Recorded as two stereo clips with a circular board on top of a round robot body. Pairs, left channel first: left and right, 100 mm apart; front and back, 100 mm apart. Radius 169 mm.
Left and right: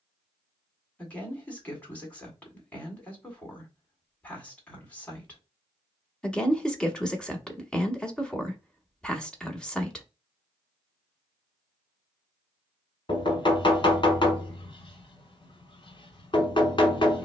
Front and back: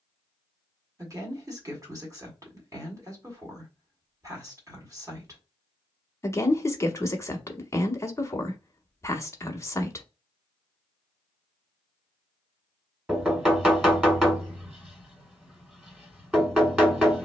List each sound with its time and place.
1.0 s a woman speaking: 155° left, 1.8 m
6.2 s a woman speaking: 15° left, 1.1 m
13.1 s knocking: 100° left, 1.4 m